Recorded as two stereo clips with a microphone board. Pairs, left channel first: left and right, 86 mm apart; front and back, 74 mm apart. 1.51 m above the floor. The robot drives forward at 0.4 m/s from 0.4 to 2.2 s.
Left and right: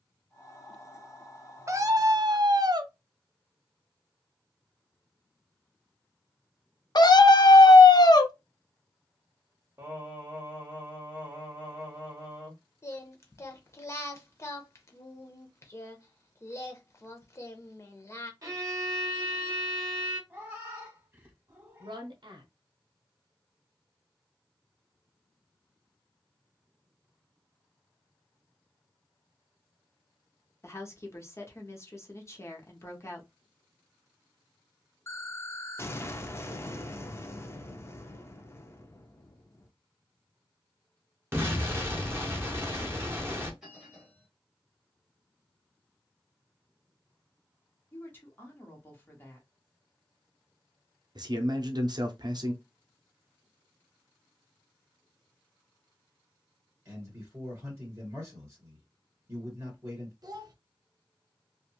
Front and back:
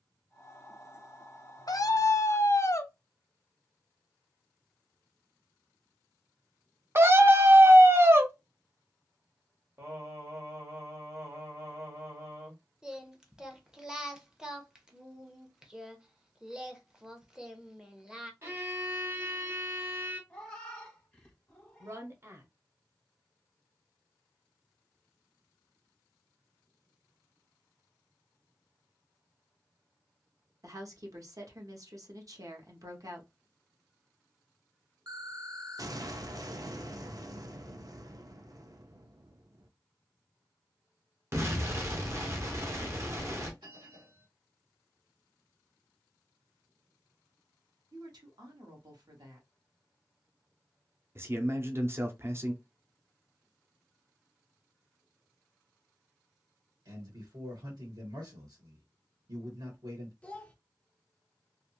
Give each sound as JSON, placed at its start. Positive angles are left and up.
{"t": 1.7, "sound": "a scream", "azimuth_deg": -35, "distance_m": 0.6}
{"t": 7.0, "sound": "a scream", "azimuth_deg": 125, "distance_m": 0.5}
{"t": 9.8, "sound": "singing", "azimuth_deg": -150, "distance_m": 1.3}
{"t": 12.8, "sound": "singing", "azimuth_deg": 110, "distance_m": 0.6}
{"t": 18.4, "sound": "a violin", "azimuth_deg": -135, "distance_m": 1.2}
{"t": 20.3, "sound": "a cat meowing", "azimuth_deg": -65, "distance_m": 1.0}
{"t": 21.8, "sound": "a woman speaking", "azimuth_deg": -125, "distance_m": 0.7}
{"t": 30.6, "sound": "a woman speaking", "azimuth_deg": 145, "distance_m": 0.8}
{"t": 35.1, "sound": "an explosion", "azimuth_deg": 150, "distance_m": 0.5}
{"t": 41.3, "sound": "an explosion", "azimuth_deg": -145, "distance_m": 0.9}
{"t": 43.6, "sound": "a bell", "azimuth_deg": -175, "distance_m": 1.6}
{"t": 47.9, "sound": "a woman speaking", "azimuth_deg": 155, "distance_m": 1.2}
{"t": 51.1, "sound": "a man speaking", "azimuth_deg": -125, "distance_m": 0.5}
{"t": 56.9, "sound": "a man speaking", "azimuth_deg": -145, "distance_m": 1.7}
{"t": 60.2, "sound": "a child speaking", "azimuth_deg": -70, "distance_m": 0.6}